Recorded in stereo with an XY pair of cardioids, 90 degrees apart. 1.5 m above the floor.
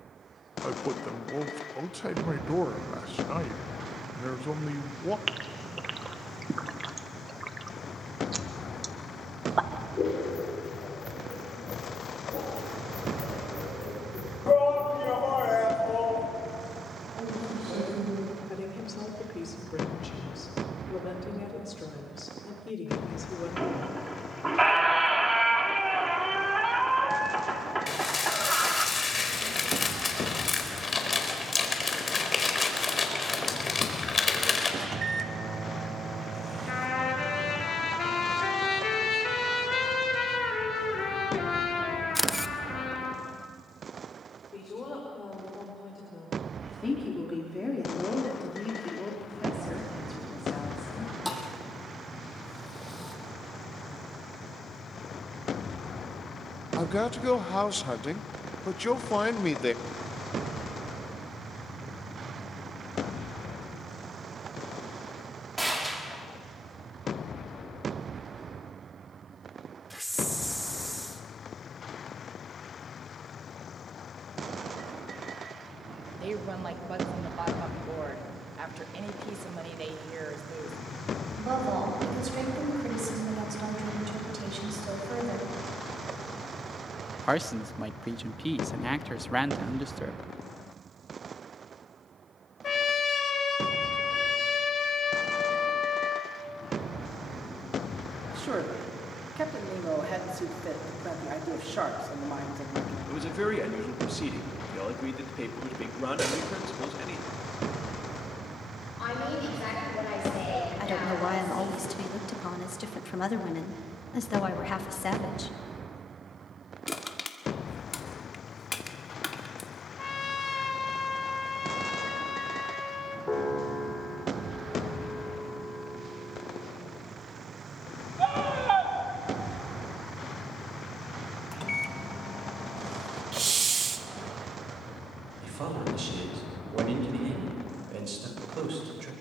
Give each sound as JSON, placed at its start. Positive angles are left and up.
{"t": 0.6, "sound": "a man speaking", "azimuth_deg": 0, "distance_m": 1.3}
{"t": 5.3, "sound": "a gasp", "azimuth_deg": -35, "distance_m": 1.3}
{"t": 9.7, "sound": "scissors", "azimuth_deg": 50, "distance_m": 8.5}
{"t": 14.5, "sound": "a shout", "azimuth_deg": 50, "distance_m": 2.5}
{"t": 17.1, "sound": "a man speaking", "azimuth_deg": -70, "distance_m": 8.5}
{"t": 18.4, "sound": "a woman speaking", "azimuth_deg": 35, "distance_m": 3.5}
{"t": 23.6, "sound": "a squeak", "azimuth_deg": -20, "distance_m": 2.5}
{"t": 27.9, "sound": "dishes clattering", "azimuth_deg": 35, "distance_m": 4.5}
{"t": 34.8, "sound": "a microwave", "azimuth_deg": -50, "distance_m": 1.3}
{"t": 36.7, "sound": "a trumpet", "azimuth_deg": 50, "distance_m": 4.5}
{"t": 42.1, "sound": "a camera shutter", "azimuth_deg": -5, "distance_m": 0.8}
{"t": 44.5, "sound": "a woman speaking", "azimuth_deg": 35, "distance_m": 5.5}
{"t": 46.6, "sound": "a woman speaking", "azimuth_deg": 25, "distance_m": 4.0}
{"t": 51.2, "sound": "a thud", "azimuth_deg": 5, "distance_m": 5.5}
{"t": 56.8, "sound": "a man speaking", "azimuth_deg": 20, "distance_m": 0.9}
{"t": 65.6, "sound": "a gunshot", "azimuth_deg": -10, "distance_m": 3.5}
{"t": 69.9, "sound": "a hiss", "azimuth_deg": -5, "distance_m": 2.5}
{"t": 76.2, "sound": "a woman speaking", "azimuth_deg": -50, "distance_m": 2.0}
{"t": 81.4, "sound": "a woman speaking", "azimuth_deg": -55, "distance_m": 8.0}
{"t": 87.2, "sound": "a man speaking", "azimuth_deg": -5, "distance_m": 0.7}
{"t": 92.6, "sound": "a trumpet", "azimuth_deg": 55, "distance_m": 3.0}
{"t": 98.3, "sound": "a man speaking", "azimuth_deg": -45, "distance_m": 4.0}
{"t": 103.1, "sound": "a man speaking", "azimuth_deg": 5, "distance_m": 3.0}
{"t": 106.2, "sound": "a door slam", "azimuth_deg": -40, "distance_m": 3.0}
{"t": 109.0, "sound": "a woman speaking", "azimuth_deg": 65, "distance_m": 5.5}
{"t": 110.8, "sound": "a woman speaking", "azimuth_deg": 45, "distance_m": 2.5}
{"t": 116.9, "sound": "crushing", "azimuth_deg": 25, "distance_m": 2.0}
{"t": 120.0, "sound": "a trumpet", "azimuth_deg": 40, "distance_m": 2.0}
{"t": 123.3, "sound": "a piano", "azimuth_deg": 15, "distance_m": 5.5}
{"t": 128.2, "sound": "a scream", "azimuth_deg": -55, "distance_m": 5.5}
{"t": 131.5, "sound": "a microwave", "azimuth_deg": 30, "distance_m": 2.0}
{"t": 133.3, "sound": "a hiss", "azimuth_deg": -50, "distance_m": 1.0}
{"t": 135.4, "sound": "a man speaking", "azimuth_deg": -70, "distance_m": 7.0}